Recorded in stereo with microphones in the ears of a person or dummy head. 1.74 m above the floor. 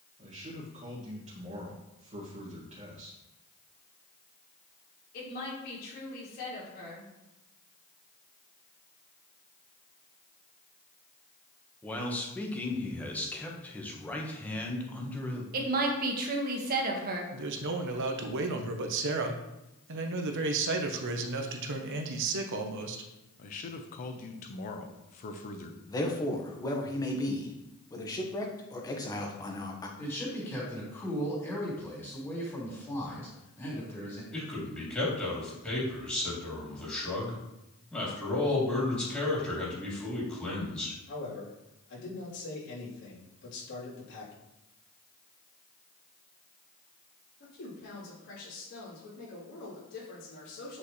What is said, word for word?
I should have called you tomorrow for further tests. It might be truly said of her. While speaking, he has kept his right hand under a... It might be truly said of her. There's no one allowed to wait on her but Sarah, and I know the very sight of her is enough to turn Auntie sick almost. I should have called you tomorrow for further... Therefore, whoever he may be, whether shipwrecked or exiled on our... It should be kept in a cool, airy place, away from the flies, and if there is any... It could be kept out of the papers, said Durham with a shrug. After all, Bernard's character had to be fully cleansed. However, I did not say anything, but started the packing. A few pounds of precious stones would make a world of difference in our social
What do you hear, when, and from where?
0.2 s a man speaking: 40° right (ahead or behind), 1.9 m
5.1 s a woman speaking: 50° left (ahead or behind), 4 m
11.8 s a man speaking: 10° left (ahead or behind), 1.3 m
15.5 s a woman speaking: 50° right (ahead or behind), 1.7 m
17.3 s a man speaking: 65° right (ahead or behind), 1.0 m
23.4 s a man speaking: 40° left (ahead or behind), 0.8 m
25.9 s a man speaking: 20° left (ahead or behind), 1.3 m
30.0 s a man speaking: 15° left (ahead or behind), 3.5 m
34.3 s a man speaking: 5° left (ahead or behind), 4 m
41.1 s a man speaking: 65° left (ahead or behind), 3.5 m
47.4 s a woman speaking: 60° left (ahead or behind), 3.5 m